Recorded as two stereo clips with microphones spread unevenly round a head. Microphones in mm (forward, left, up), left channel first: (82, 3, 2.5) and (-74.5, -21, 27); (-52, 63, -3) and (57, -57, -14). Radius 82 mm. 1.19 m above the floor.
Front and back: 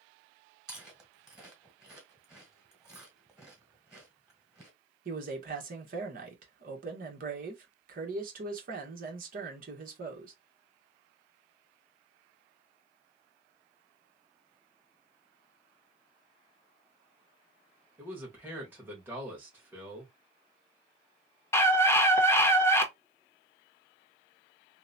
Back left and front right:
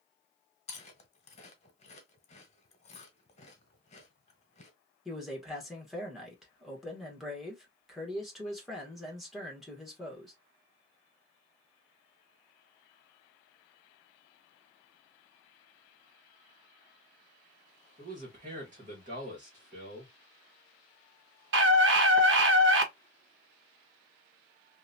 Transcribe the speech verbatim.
He was a passing fair knight, open and brave, courteous to his friends and stern to his foes. It was apparent to the dullest, Phil.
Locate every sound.
0.7 s chewing: 115° left, 1.2 m
5.0 s a man speaking: 135° right, 1.2 m
18.0 s a man speaking: 90° right, 1.4 m
21.5 s a scream: 65° right, 0.8 m